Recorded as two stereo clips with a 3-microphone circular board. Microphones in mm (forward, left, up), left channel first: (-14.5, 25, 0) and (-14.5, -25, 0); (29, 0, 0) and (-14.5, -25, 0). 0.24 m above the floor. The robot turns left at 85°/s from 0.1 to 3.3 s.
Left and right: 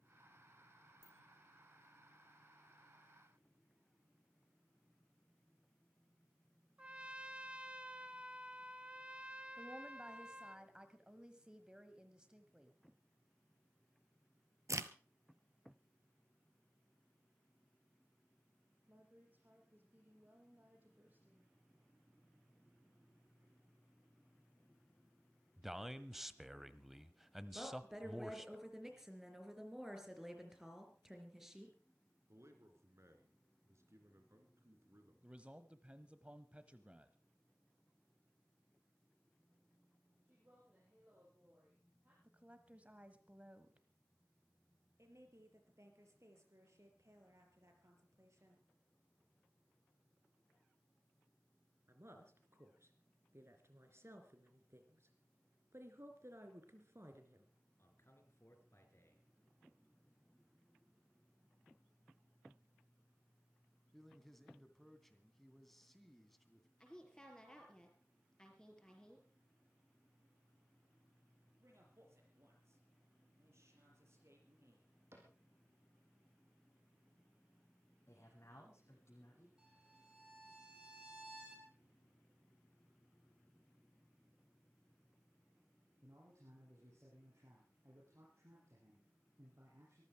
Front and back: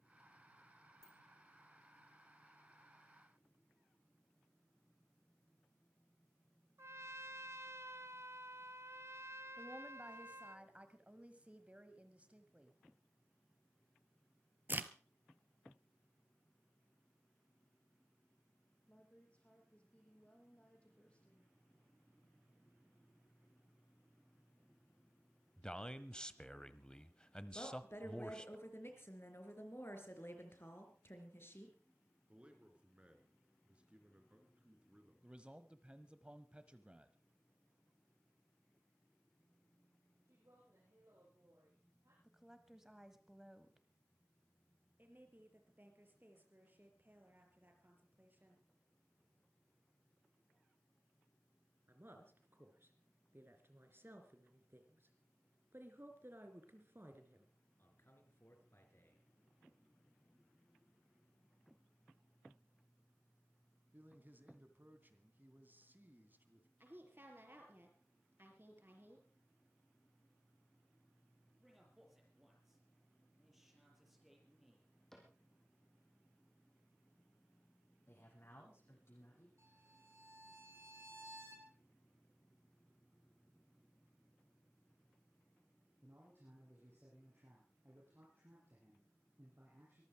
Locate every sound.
1.0 s a bicycle bell: 115° left, 9.5 m; by 1.2 s 100° left, 9.5 m
6.8 s a trumpet: 155° right, 1.1 m
9.6 s a woman speaking: 140° right, 1.3 m
14.7 s a crack: 100° right, 0.9 m
18.9 s a woman speaking: 35° right, 8.5 m
25.6 s a man speaking: 15° right, 0.9 m
27.6 s a woman speaking: 5° right, 4 m
32.3 s a man speaking: 85° right, 4 m
35.2 s a man speaking: 115° right, 1.0 m
40.2 s a woman speaking: 140° right, 9 m
42.2 s a woman speaking: 80° right, 1.2 m
45.0 s a woman speaking: 100° right, 5 m
51.9 s a woman speaking: 115° right, 3.5 m
57.8 s a man speaking: 65° left, 4.5 m
63.9 s a man speaking: straight behind, 2.5 m
66.8 s a woman speaking: 170° left, 5.5 m
71.6 s a man speaking: 65° right, 6 m
75.1 s a cupboard door: 55° right, 5 m
78.1 s a man speaking: 60° left, 10 m
79.6 s a violin: 160° right, 6 m
86.0 s a man speaking: 110° right, 8 m